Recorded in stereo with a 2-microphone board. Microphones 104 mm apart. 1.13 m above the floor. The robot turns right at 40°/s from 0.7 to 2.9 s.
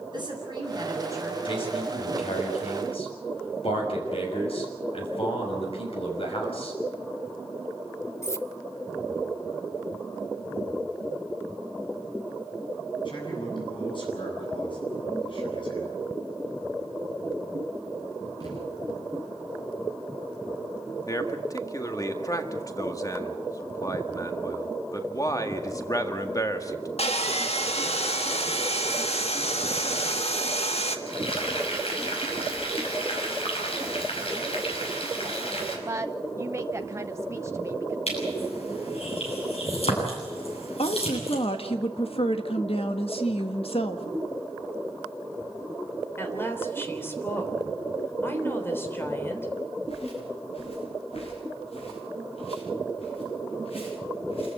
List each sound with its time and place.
0.1 s a woman speaking: 45° right (ahead or behind), 8 m; by 1.4 s 20° right (ahead or behind), 8 m
1.4 s a man speaking: 55° left (ahead or behind), 7 m; by 6.8 s 65° left (ahead or behind), 7 m
8.2 s cutlery clinking: 30° left (ahead or behind), 0.9 m
13.1 s a man speaking: 55° left (ahead or behind), 8.5 m
18.4 s a thud: 45° left (ahead or behind), 6.5 m
21.1 s a man speaking: 35° left (ahead or behind), 1.9 m
27.0 s sawing: 80° left, 1.6 m
31.1 s frying: 65° left (ahead or behind), 5.5 m
35.9 s a woman speaking: 30° right (ahead or behind), 0.6 m
38.1 s crushing: 75° left (ahead or behind), 9.5 m
40.8 s a woman speaking: 65° left (ahead or behind), 1.8 m
46.2 s a woman speaking: 25° left (ahead or behind), 3.5 m
49.9 s footsteps: 75° left (ahead or behind), 9.5 m; by 54.5 s 65° left (ahead or behind), 16 m